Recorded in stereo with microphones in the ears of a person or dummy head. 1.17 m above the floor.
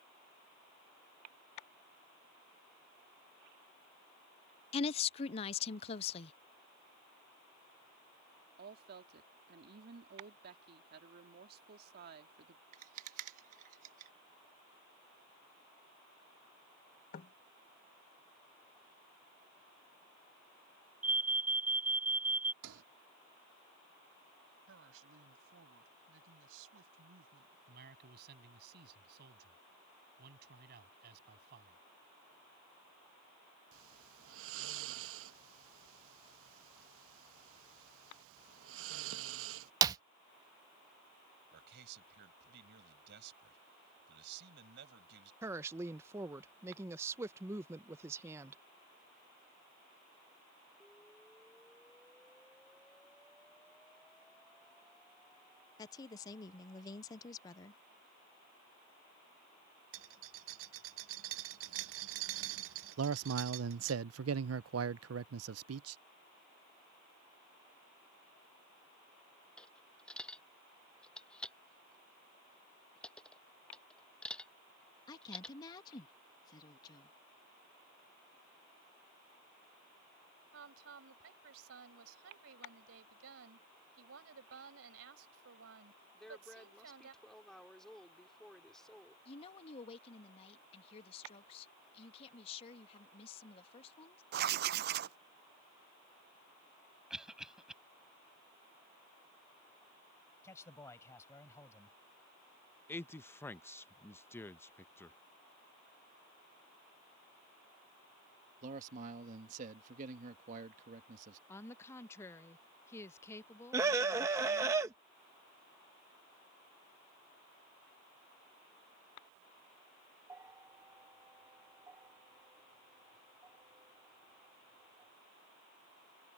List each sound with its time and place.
4.7 s a woman speaking: 30° left (ahead or behind)
8.6 s a woman speaking: 50° right (ahead or behind)
12.7 s a rattle: 50° right (ahead or behind)
17.1 s knocking: 50° left (ahead or behind)
21.0 s an alarm: 5° right (ahead or behind)
22.6 s a sliding door: 85° right
24.7 s a woman speaking: 80° right
27.7 s a man speaking: 60° right (ahead or behind)
33.7 s snoring: 80° right
39.8 s a clap: 20° right (ahead or behind)
41.5 s a man speaking: 65° right (ahead or behind)
45.4 s a woman speaking: 15° right (ahead or behind)
50.8 s an explosion: 5° left (ahead or behind)
55.8 s a woman speaking: 25° left (ahead or behind)
59.9 s a rattle: 85° right
63.0 s a man speaking: 75° right (ahead or behind)
69.6 s a dropped coin: 5° left (ahead or behind)
75.1 s a woman speaking: 25° left (ahead or behind)
80.5 s a woman speaking: 85° right
86.1 s a woman speaking: 5° left (ahead or behind)
89.2 s a woman speaking: 35° left (ahead or behind)
94.3 s writing: 50° right (ahead or behind)
97.1 s a cough: 5° right (ahead or behind)
100.4 s a man speaking: 20° left (ahead or behind)
102.9 s a man speaking: 15° left (ahead or behind)
108.6 s a man speaking: 45° right (ahead or behind)
111.5 s a woman speaking: 15° left (ahead or behind)
113.7 s a scream: 20° right (ahead or behind)
120.3 s a bell: 15° right (ahead or behind)